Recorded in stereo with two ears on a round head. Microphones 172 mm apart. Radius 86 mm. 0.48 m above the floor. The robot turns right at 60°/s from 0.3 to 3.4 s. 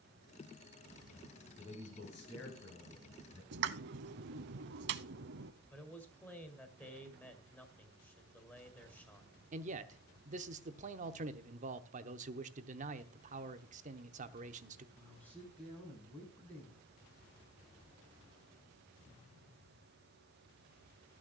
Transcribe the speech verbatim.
The baby's both scared for a moment. When it was plain that they meant nothing should delay their shot. And yet, this is the plain alternative involved by those who wish to deny it the power of extending its operations to... I'll sit down and wait for daylight.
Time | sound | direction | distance
1.6 | a man speaking | 25° left | 8.5 m
3.5 | a pop | 60° right (ahead or behind) | 0.6 m
5.7 | a man speaking | 10° left (ahead or behind) | 1.7 m
9.5 | a man speaking | 40° right (ahead or behind) | 0.8 m
14.9 | a man speaking | 10° left (ahead or behind) | 4 m